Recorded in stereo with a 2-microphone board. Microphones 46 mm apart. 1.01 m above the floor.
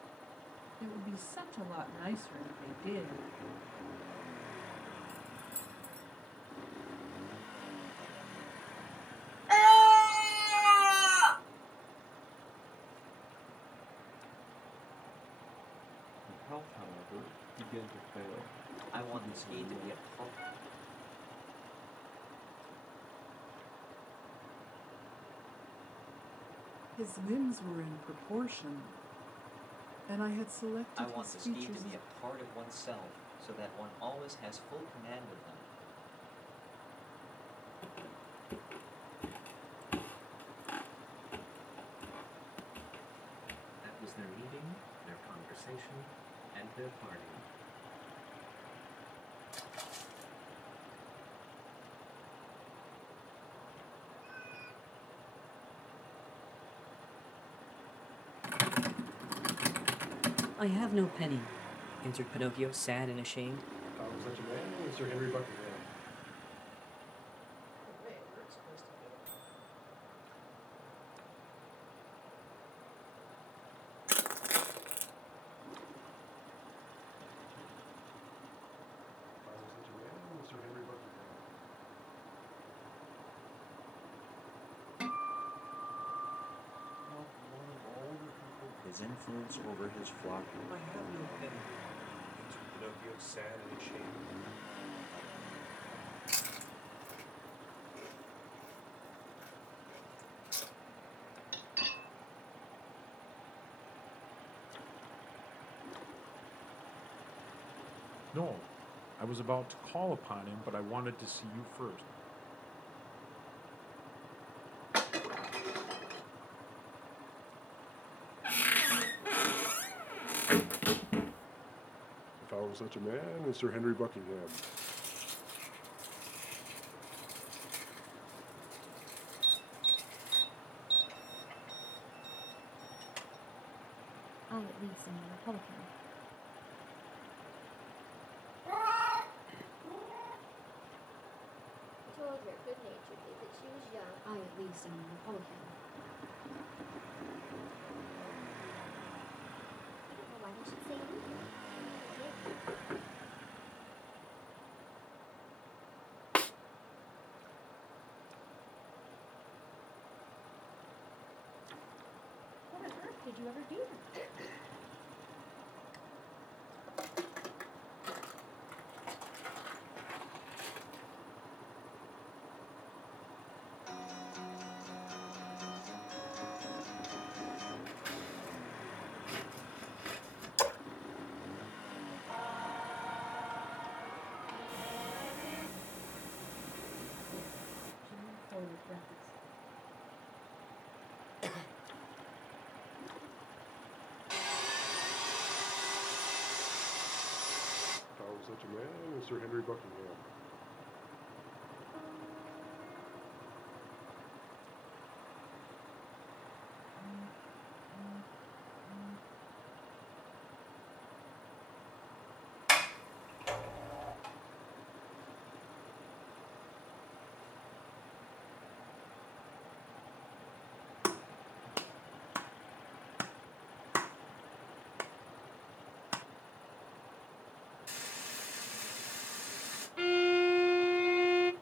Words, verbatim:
It would be such a lot nicer if they did. The health, however, began to fail. I want the speed to be a pump. His limbs were in proportion, and I had selected I want his the speed to be a part of oneself, so that one always has full command of them. That was their meeting, their conversation, and their party. I have no penny, answered Pinocchio, sad and ashamed. I was such a man, Sir Henry Buckingham. His influence over his flock. I have no penny, answered Pinocchio, sad and ashamed. No, I was about to call upon him, but I wanted to see you first. Such a man as Sir Henry Buckingham. I'll at least am a Republican. Told her good-naturedly that she was young. I at least am a Republican. I don't know why they should say anything. What on earth did you ever do? Such a man as Sir Henry Buckingham.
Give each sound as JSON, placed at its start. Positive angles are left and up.
{"t": 0.8, "sound": "a woman speaking", "side_deg": -55, "distance_m": 1.5}
{"t": 5.1, "sound": "keys jangling", "side_deg": -75, "distance_m": 0.8}
{"t": 9.5, "sound": "a scream", "side_deg": -10, "distance_m": 2.5}
{"t": 16.3, "sound": "a man speaking", "side_deg": -25, "distance_m": 1.5}
{"t": 18.9, "sound": "a man speaking", "side_deg": -45, "distance_m": 2.5}
{"t": 20.4, "sound": "a trumpet", "side_deg": -30, "distance_m": 5.5}
{"t": 27.0, "sound": "a woman speaking", "side_deg": -55, "distance_m": 0.9}
{"t": 31.0, "sound": "a man speaking", "side_deg": -15, "distance_m": 2.5}
{"t": 37.8, "sound": "a squeak", "side_deg": 40, "distance_m": 0.7}
{"t": 43.8, "sound": "a man speaking", "side_deg": -20, "distance_m": 4.0}
{"t": 49.5, "sound": "a splash", "side_deg": -10, "distance_m": 1.8}
{"t": 54.2, "sound": "a cat meowing", "side_deg": -50, "distance_m": 5.5}
{"t": 58.4, "sound": "typing on a keyboard", "side_deg": -60, "distance_m": 1.0}
{"t": 60.6, "sound": "a man speaking", "side_deg": -10, "distance_m": 0.8}
{"t": 63.9, "sound": "a man speaking", "side_deg": -50, "distance_m": 1.9}
{"t": 67.7, "sound": "a man speaking", "side_deg": -30, "distance_m": 3.5}
{"t": 69.3, "sound": "a microwave", "side_deg": -45, "distance_m": 2.5}
{"t": 74.1, "sound": "crushing", "side_deg": -55, "distance_m": 0.9}
{"t": 79.4, "sound": "a man speaking", "side_deg": -45, "distance_m": 6.5}
{"t": 85.0, "sound": "a guitar", "side_deg": -25, "distance_m": 0.6}
{"t": 87.1, "sound": "a man speaking", "side_deg": -35, "distance_m": 6.0}
{"t": 88.8, "sound": "a man speaking", "side_deg": 60, "distance_m": 0.8}
{"t": 90.7, "sound": "a man speaking", "side_deg": -25, "distance_m": 2.5}
{"t": 96.3, "sound": "chewing", "side_deg": -45, "distance_m": 4.5}
{"t": 101.5, "sound": "cutlery clinking", "side_deg": -55, "distance_m": 0.6}
{"t": 108.3, "sound": "a man speaking", "side_deg": -40, "distance_m": 0.7}
{"t": 114.9, "sound": "breaking glass", "side_deg": -40, "distance_m": 4.0}
{"t": 118.4, "sound": "a cupboard door", "side_deg": 45, "distance_m": 0.5}
{"t": 122.4, "sound": "a man speaking", "side_deg": 5, "distance_m": 0.6}
{"t": 124.5, "sound": "chopping", "side_deg": -40, "distance_m": 4.0}
{"t": 129.4, "sound": "an alarm", "side_deg": -25, "distance_m": 5.0}
{"t": 134.5, "sound": "a woman speaking", "side_deg": 40, "distance_m": 0.6}
{"t": 138.7, "sound": "a cat meowing", "side_deg": -45, "distance_m": 0.6}
{"t": 142.1, "sound": "a woman speaking", "side_deg": -30, "distance_m": 2.5}
{"t": 144.2, "sound": "a woman speaking", "side_deg": -25, "distance_m": 2.0}
{"t": 150.1, "sound": "a woman speaking", "side_deg": -60, "distance_m": 2.5}
{"t": 152.4, "sound": "knocking", "side_deg": -45, "distance_m": 3.5}
{"t": 156.3, "sound": "a snare drum", "side_deg": 30, "distance_m": 0.6}
{"t": 162.7, "sound": "a woman speaking", "side_deg": -45, "distance_m": 2.0}
{"t": 164.1, "sound": "throat clearing", "side_deg": 5, "distance_m": 1.4}
{"t": 166.9, "sound": "footsteps", "side_deg": -20, "distance_m": 2.5}
{"t": 173.9, "sound": "a guitar", "side_deg": -20, "distance_m": 2.5}
{"t": 177.9, "sound": "scissors", "side_deg": -35, "distance_m": 3.0}
{"t": 180.6, "sound": "a splash", "side_deg": 65, "distance_m": 1.1}
{"t": 182.3, "sound": "singing", "side_deg": -25, "distance_m": 2.5}
{"t": 184.7, "sound": "ticking", "side_deg": -65, "distance_m": 1.6}
{"t": 188.0, "sound": "a woman speaking", "side_deg": -70, "distance_m": 1.3}
{"t": 191.4, "sound": "a cough", "side_deg": 5, "distance_m": 0.6}
{"t": 194.3, "sound": "sawing", "side_deg": -20, "distance_m": 3.0}
{"t": 198.1, "sound": "a man speaking", "side_deg": 30, "distance_m": 0.6}
{"t": 201.9, "sound": "a piano", "side_deg": -35, "distance_m": 4.5}
{"t": 207.0, "sound": "a phone buzzing", "side_deg": -30, "distance_m": 4.5}
{"t": 212.7, "sound": "a sliding door", "side_deg": -10, "distance_m": 1.7}
{"t": 214.2, "sound": "tapping", "side_deg": -15, "distance_m": 2.0}
{"t": 221.0, "sound": "a clap", "side_deg": -55, "distance_m": 0.5}
{"t": 227.9, "sound": "frying", "side_deg": -40, "distance_m": 2.5}
{"t": 230.0, "sound": "a violin", "side_deg": -25, "distance_m": 0.7}